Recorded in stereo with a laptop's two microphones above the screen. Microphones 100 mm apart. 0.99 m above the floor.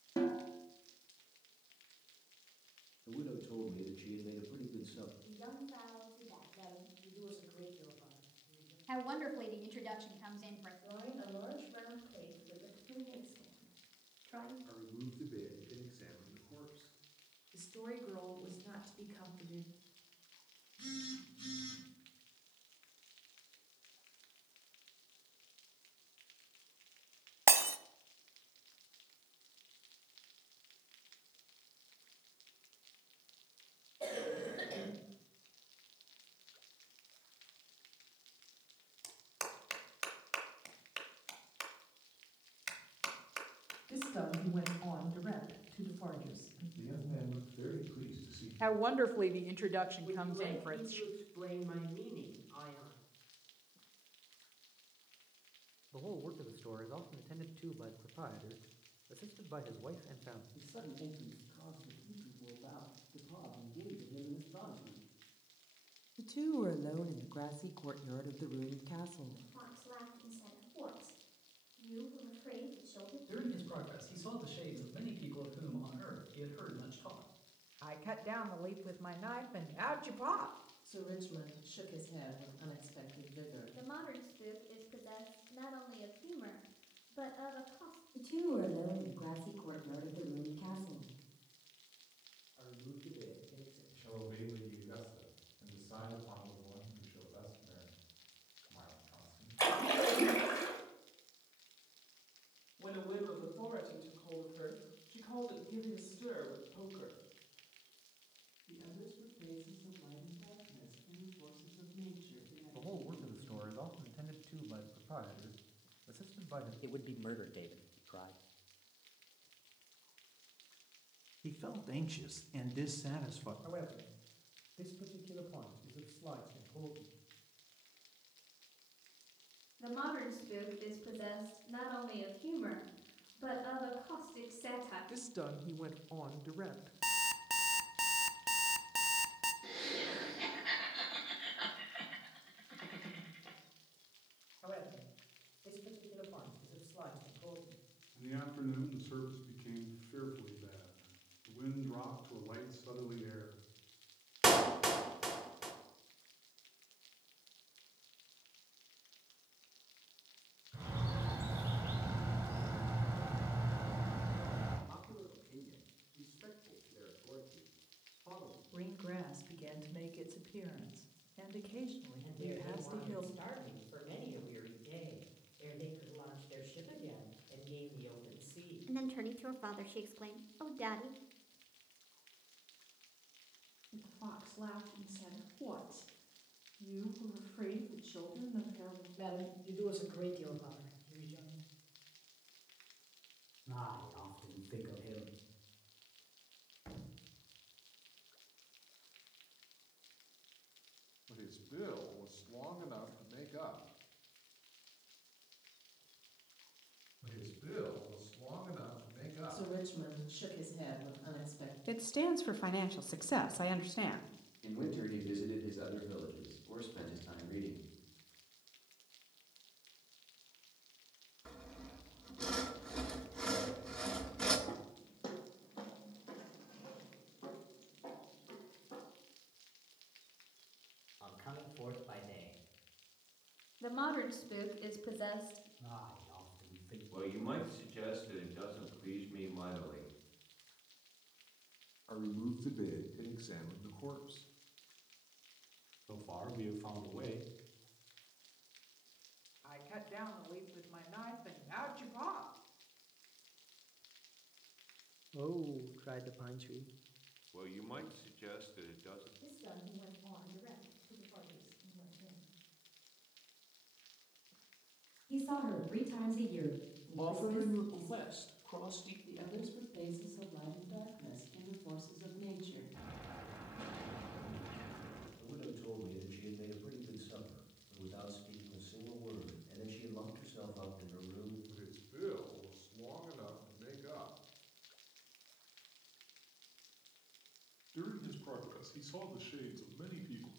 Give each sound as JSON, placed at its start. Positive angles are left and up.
{"t": 0.2, "sound": "a snare drum", "side_deg": 35, "distance_m": 1.6}
{"t": 3.1, "sound": "a man speaking", "side_deg": 50, "distance_m": 1.4}
{"t": 5.2, "sound": "a woman speaking", "side_deg": 40, "distance_m": 3.0}
{"t": 6.5, "sound": "a man speaking", "side_deg": 20, "distance_m": 4.5}
{"t": 8.9, "sound": "a woman speaking", "side_deg": -5, "distance_m": 1.2}
{"t": 10.8, "sound": "a woman speaking", "side_deg": 75, "distance_m": 5.0}
{"t": 12.9, "sound": "a woman speaking", "side_deg": -15, "distance_m": 4.5}
{"t": 14.7, "sound": "a man speaking", "side_deg": 5, "distance_m": 2.5}
{"t": 17.5, "sound": "a woman speaking", "side_deg": 5, "distance_m": 2.0}
{"t": 20.8, "sound": "a phone buzzing", "side_deg": 55, "distance_m": 3.5}
{"t": 27.5, "sound": "breaking glass", "side_deg": -25, "distance_m": 0.6}
{"t": 34.0, "sound": "a cough", "side_deg": 70, "distance_m": 4.0}
{"t": 39.0, "sound": "a clap", "side_deg": 0, "distance_m": 1.1}
{"t": 43.9, "sound": "a woman speaking", "side_deg": 20, "distance_m": 3.0}
{"t": 46.8, "sound": "a man speaking", "side_deg": 75, "distance_m": 2.5}
{"t": 48.6, "sound": "a woman speaking", "side_deg": -25, "distance_m": 0.6}
{"t": 50.0, "sound": "a man speaking", "side_deg": 10, "distance_m": 2.5}
{"t": 55.9, "sound": "a man speaking", "side_deg": -15, "distance_m": 0.8}
{"t": 60.5, "sound": "a man speaking", "side_deg": 70, "distance_m": 2.0}
{"t": 66.2, "sound": "a woman speaking", "side_deg": 40, "distance_m": 0.5}
{"t": 69.3, "sound": "a woman speaking", "side_deg": 35, "distance_m": 5.0}
{"t": 73.3, "sound": "a man speaking", "side_deg": 45, "distance_m": 4.0}
{"t": 77.8, "sound": "a woman speaking", "side_deg": -25, "distance_m": 0.7}
{"t": 80.8, "sound": "a woman speaking", "side_deg": 50, "distance_m": 1.7}
{"t": 83.7, "sound": "a woman speaking", "side_deg": 40, "distance_m": 0.9}
{"t": 88.1, "sound": "a woman speaking", "side_deg": 65, "distance_m": 5.0}
{"t": 92.6, "sound": "a man speaking", "side_deg": 80, "distance_m": 2.5}
{"t": 93.9, "sound": "a man speaking", "side_deg": 50, "distance_m": 5.0}
{"t": 99.6, "sound": "a splash", "side_deg": 35, "distance_m": 2.5}
{"t": 102.8, "sound": "a woman speaking", "side_deg": 70, "distance_m": 5.0}
{"t": 108.7, "sound": "a woman speaking", "side_deg": 45, "distance_m": 5.5}
{"t": 112.7, "sound": "a man speaking", "side_deg": -25, "distance_m": 1.1}
{"t": 116.8, "sound": "a man speaking", "side_deg": 60, "distance_m": 0.6}
{"t": 121.4, "sound": "a man speaking", "side_deg": 0, "distance_m": 0.7}
{"t": 123.6, "sound": "a man speaking", "side_deg": 0, "distance_m": 1.0}
{"t": 129.8, "sound": "a woman speaking", "side_deg": 30, "distance_m": 3.0}
{"t": 135.1, "sound": "a woman speaking", "side_deg": -5, "distance_m": 0.6}
{"t": 137.0, "sound": "an alarm clock", "side_deg": 0, "distance_m": 0.7}
{"t": 139.6, "sound": "laughter", "side_deg": 5, "distance_m": 1.4}
{"t": 144.6, "sound": "a man speaking", "side_deg": 30, "distance_m": 4.0}
{"t": 148.2, "sound": "a man speaking", "side_deg": 35, "distance_m": 2.5}
{"t": 154.4, "sound": "a clap", "side_deg": 0, "distance_m": 1.8}
{"t": 160.7, "sound": "a bird", "side_deg": -25, "distance_m": 2.5}
{"t": 164.9, "sound": "a man speaking", "side_deg": 10, "distance_m": 2.5}
{"t": 168.7, "sound": "a woman speaking", "side_deg": -10, "distance_m": 1.7}
{"t": 172.2, "sound": "a woman speaking", "side_deg": 75, "distance_m": 3.0}
{"t": 178.9, "sound": "a woman speaking", "side_deg": -20, "distance_m": 0.9}
{"t": 183.9, "sound": "a woman speaking", "side_deg": 15, "distance_m": 1.7}
{"t": 189.2, "sound": "a man speaking", "side_deg": 15, "distance_m": 4.5}
{"t": 193.7, "sound": "a man speaking", "side_deg": 20, "distance_m": 3.0}
{"t": 196.8, "sound": "a thud", "side_deg": 35, "distance_m": 1.8}
{"t": 201.3, "sound": "a man speaking", "side_deg": 45, "distance_m": 1.0}
{"t": 207.2, "sound": "a man speaking", "side_deg": -10, "distance_m": 5.0}
{"t": 209.5, "sound": "a woman speaking", "side_deg": 70, "distance_m": 2.5}
{"t": 211.9, "sound": "a woman speaking", "side_deg": 45, "distance_m": 0.6}
{"t": 214.6, "sound": "a man speaking", "side_deg": 55, "distance_m": 3.0}
{"t": 221.4, "sound": "sawing", "side_deg": 10, "distance_m": 1.1}
{"t": 224.7, "sound": "footsteps", "side_deg": 45, "distance_m": 2.0}
{"t": 231.2, "sound": "a man speaking", "side_deg": 20, "distance_m": 3.0}
{"t": 233.8, "sound": "a woman speaking", "side_deg": 45, "distance_m": 1.1}
{"t": 235.8, "sound": "a man speaking", "side_deg": -5, "distance_m": 3.0}
{"t": 237.1, "sound": "a man speaking", "side_deg": 15, "distance_m": 2.5}
{"t": 242.1, "sound": "a man speaking", "side_deg": 45, "distance_m": 1.1}
{"t": 246.1, "sound": "a man speaking", "side_deg": 5, "distance_m": 1.9}
{"t": 249.6, "sound": "a woman speaking", "side_deg": 10, "distance_m": 2.0}
{"t": 255.3, "sound": "a man speaking", "side_deg": -10, "distance_m": 0.5}
{"t": 257.5, "sound": "a man speaking", "side_deg": 15, "distance_m": 0.8}
{"t": 259.4, "sound": "a woman speaking", "side_deg": 70, "distance_m": 5.0}
{"t": 265.3, "sound": "a woman speaking", "side_deg": 25, "distance_m": 3.0}
{"t": 267.2, "sound": "a woman speaking", "side_deg": 65, "distance_m": 1.3}
{"t": 269.2, "sound": "a woman speaking", "side_deg": 65, "distance_m": 3.0}
{"t": 272.9, "sound": "an explosion", "side_deg": -20, "distance_m": 1.7}
{"t": 275.4, "sound": "a man speaking", "side_deg": 30, "distance_m": 4.0}
{"t": 281.7, "sound": "a man speaking", "side_deg": -20, "distance_m": 3.5}
{"t": 287.9, "sound": "a man speaking", "side_deg": 45, "distance_m": 2.0}